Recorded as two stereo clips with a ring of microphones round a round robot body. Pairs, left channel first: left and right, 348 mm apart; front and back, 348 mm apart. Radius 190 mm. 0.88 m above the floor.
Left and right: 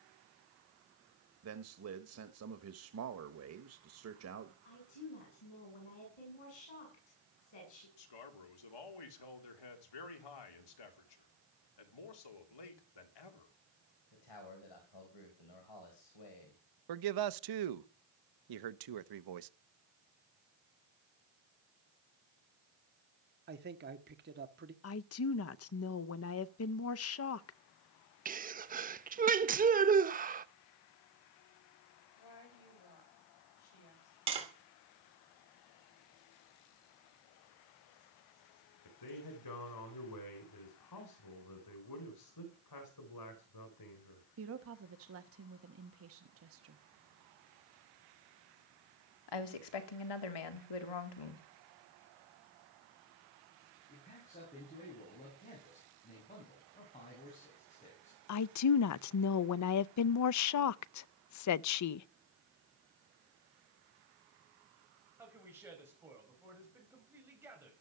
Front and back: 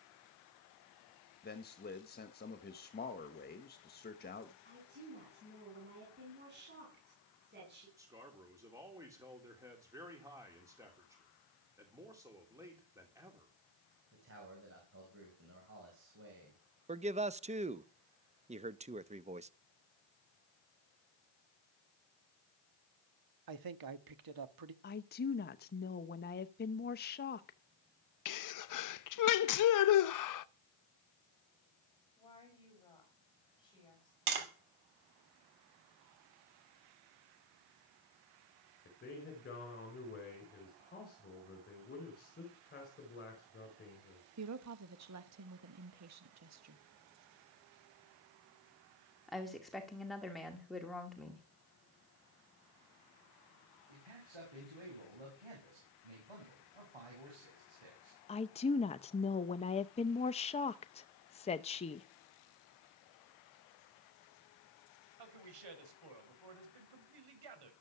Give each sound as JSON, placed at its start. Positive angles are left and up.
{"t": 1.4, "sound": "a man speaking", "azimuth_deg": -55, "distance_m": 1.4}
{"t": 4.7, "sound": "a woman speaking", "azimuth_deg": 115, "distance_m": 8.0}
{"t": 8.0, "sound": "a man speaking", "azimuth_deg": 100, "distance_m": 3.0}
{"t": 14.1, "sound": "a man speaking", "azimuth_deg": 120, "distance_m": 4.0}
{"t": 16.9, "sound": "a man speaking", "azimuth_deg": -110, "distance_m": 0.8}
{"t": 23.5, "sound": "a man speaking", "azimuth_deg": -155, "distance_m": 1.4}
{"t": 24.8, "sound": "a woman speaking", "azimuth_deg": 55, "distance_m": 0.7}
{"t": 28.2, "sound": "a sneeze", "azimuth_deg": -25, "distance_m": 0.9}
{"t": 32.2, "sound": "a woman speaking", "azimuth_deg": 80, "distance_m": 6.5}
{"t": 34.3, "sound": "tapping", "azimuth_deg": -165, "distance_m": 2.5}
{"t": 38.9, "sound": "a man speaking", "azimuth_deg": 65, "distance_m": 5.0}
{"t": 44.4, "sound": "a woman speaking", "azimuth_deg": -140, "distance_m": 1.2}
{"t": 49.3, "sound": "a woman speaking", "azimuth_deg": 90, "distance_m": 2.0}
{"t": 53.9, "sound": "a man speaking", "azimuth_deg": 165, "distance_m": 6.0}
{"t": 58.3, "sound": "a woman speaking", "azimuth_deg": 70, "distance_m": 0.5}
{"t": 65.2, "sound": "a man speaking", "azimuth_deg": -175, "distance_m": 5.0}